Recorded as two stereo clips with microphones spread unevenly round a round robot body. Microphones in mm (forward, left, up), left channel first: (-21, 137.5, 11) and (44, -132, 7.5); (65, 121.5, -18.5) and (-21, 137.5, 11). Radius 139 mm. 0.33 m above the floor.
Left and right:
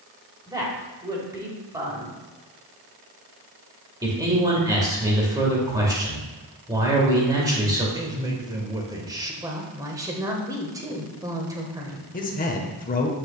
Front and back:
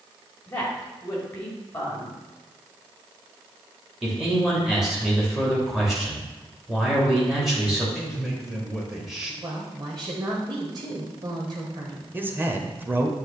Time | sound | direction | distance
0.5 | a woman speaking | 10° right | 1.7 m
4.0 | a man speaking | 30° right | 1.4 m
8.0 | a man speaking | 35° right | 1.0 m
9.4 | a woman speaking | 145° right | 1.0 m
12.1 | a man speaking | 85° left | 0.9 m